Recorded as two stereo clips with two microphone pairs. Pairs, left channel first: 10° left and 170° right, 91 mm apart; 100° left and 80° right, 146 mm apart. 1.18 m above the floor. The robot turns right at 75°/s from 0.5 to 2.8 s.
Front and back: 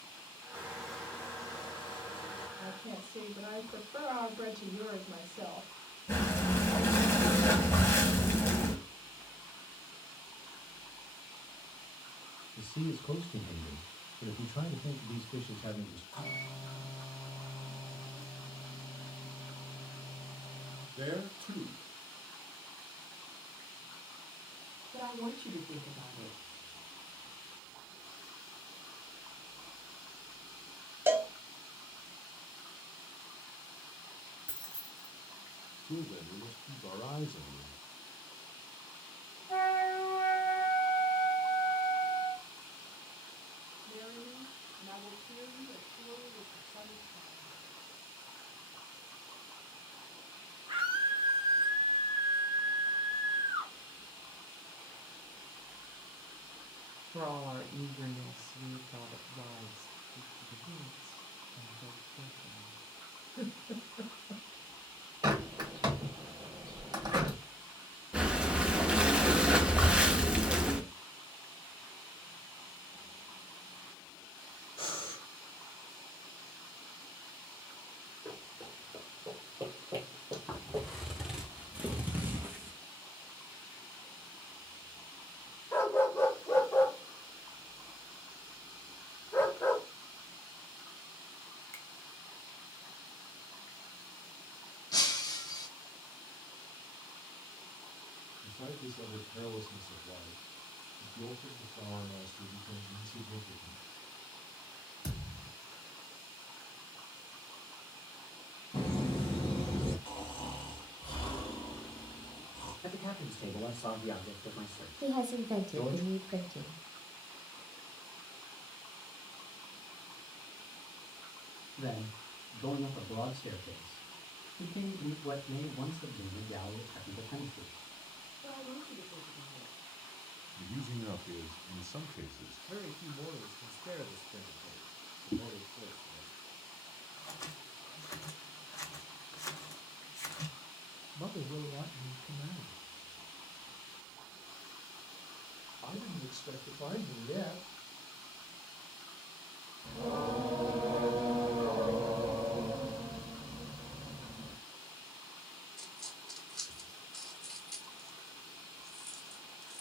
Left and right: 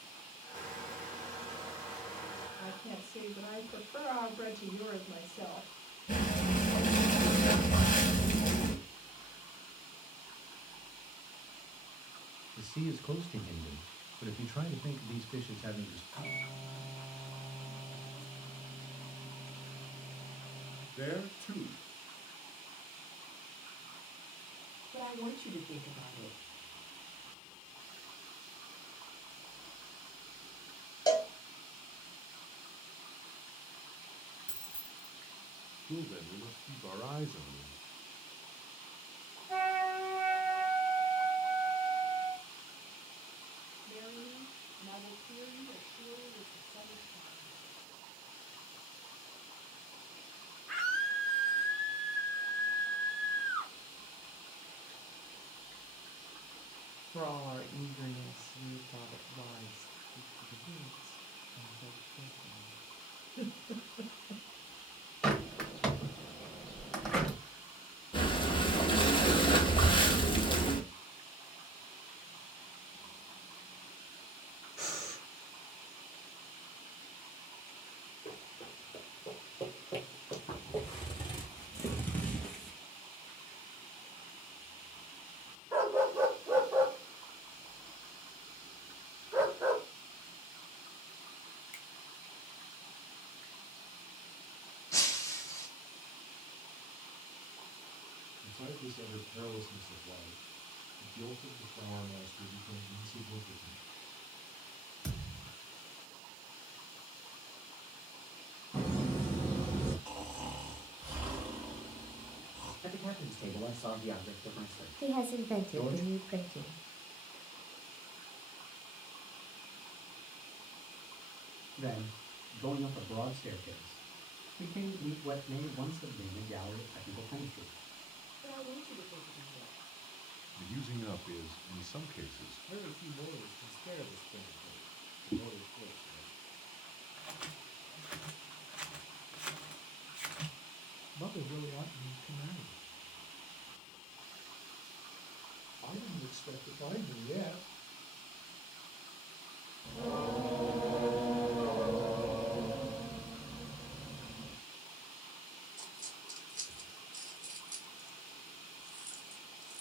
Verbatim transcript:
I can't see, but I prefer our bread to yours myself. The sea is close to Haven, but if you try to think of these fish as having this... There, too. But I want you to think about it. Well then, we must keep our eyes on them. Marry me, and I will clear you as surely as the sun is shining. For all our eagerness, we thought it wise to keep to the woods and go fishing. Despite this utter perilousness of life, the guilt of the flower master became insignificant. At the captain's table, I saw the object of my search. He has invented George? the new printing. Then, going up a broad staircase, we came to meet what may once have been the gallery of technical chemistry. Well, I want you to think about it. The using up is, in some cases, very few mortals can spare this chemical. The mortal force was. Mother will want me to marry. I didn't expect to find her yet.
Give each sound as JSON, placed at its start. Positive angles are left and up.
{"t": 0.5, "sound": "crushing", "azimuth_deg": -110, "distance_m": 1.7}
{"t": 2.6, "sound": "a woman speaking", "azimuth_deg": 150, "distance_m": 1.5}
{"t": 6.1, "sound": "breathing", "azimuth_deg": 70, "distance_m": 1.4}
{"t": 12.6, "sound": "a man speaking", "azimuth_deg": 0, "distance_m": 0.9}
{"t": 16.1, "sound": "a microwave", "azimuth_deg": 0, "distance_m": 2.0}
{"t": 21.0, "sound": "a man speaking", "azimuth_deg": 175, "distance_m": 1.1}
{"t": 24.9, "sound": "a woman speaking", "azimuth_deg": -135, "distance_m": 1.1}
{"t": 31.1, "sound": "a cowbell", "azimuth_deg": 140, "distance_m": 0.6}
{"t": 34.5, "sound": "keys jangling", "azimuth_deg": 120, "distance_m": 1.1}
{"t": 35.9, "sound": "a man speaking", "azimuth_deg": -5, "distance_m": 0.6}
{"t": 39.5, "sound": "a flute", "azimuth_deg": 0, "distance_m": 2.0}
{"t": 43.9, "sound": "a woman speaking", "azimuth_deg": -145, "distance_m": 1.9}
{"t": 50.7, "sound": "a scream", "azimuth_deg": -175, "distance_m": 1.7}
{"t": 57.1, "sound": "a woman speaking", "azimuth_deg": 155, "distance_m": 0.8}
{"t": 63.4, "sound": "a giggle", "azimuth_deg": 60, "distance_m": 1.4}
{"t": 65.2, "sound": "a bird", "azimuth_deg": -175, "distance_m": 1.3}
{"t": 68.1, "sound": "breathing", "azimuth_deg": 120, "distance_m": 0.8}
{"t": 74.8, "sound": "breathing", "azimuth_deg": 5, "distance_m": 2.0}
{"t": 78.2, "sound": "running footsteps", "azimuth_deg": 85, "distance_m": 1.4}
{"t": 80.5, "sound": "footsteps", "azimuth_deg": 95, "distance_m": 1.6}
{"t": 85.7, "sound": "a dog barking", "azimuth_deg": -25, "distance_m": 1.0}
{"t": 91.7, "sound": "a finger snap", "azimuth_deg": 70, "distance_m": 1.3}
{"t": 94.9, "sound": "breaking glass", "azimuth_deg": 35, "distance_m": 0.9}
{"t": 98.4, "sound": "a man speaking", "azimuth_deg": -25, "distance_m": 1.5}
{"t": 105.0, "sound": "a thud", "azimuth_deg": 10, "distance_m": 2.0}
{"t": 108.7, "sound": "laughter", "azimuth_deg": 20, "distance_m": 1.6}
{"t": 110.0, "sound": "snoring", "azimuth_deg": -5, "distance_m": 2.0}
{"t": 112.8, "sound": "a man speaking", "azimuth_deg": 35, "distance_m": 1.7}
{"t": 115.0, "sound": "a woman speaking", "azimuth_deg": -155, "distance_m": 0.8}
{"t": 121.8, "sound": "a man speaking", "azimuth_deg": -10, "distance_m": 2.0}
{"t": 128.4, "sound": "a woman speaking", "azimuth_deg": 5, "distance_m": 1.9}
{"t": 130.6, "sound": "a man speaking", "azimuth_deg": 180, "distance_m": 0.6}
{"t": 132.7, "sound": "a man speaking", "azimuth_deg": 125, "distance_m": 0.6}
{"t": 135.3, "sound": "a whoosh", "azimuth_deg": 25, "distance_m": 0.7}
{"t": 137.2, "sound": "scissors", "azimuth_deg": -5, "distance_m": 0.7}
{"t": 141.2, "sound": "a man speaking", "azimuth_deg": 150, "distance_m": 0.6}
{"t": 145.8, "sound": "a man speaking", "azimuth_deg": 60, "distance_m": 1.4}
{"t": 149.8, "sound": "singing", "azimuth_deg": -160, "distance_m": 1.7}
{"t": 155.8, "sound": "a dropped coin", "azimuth_deg": -70, "distance_m": 0.9}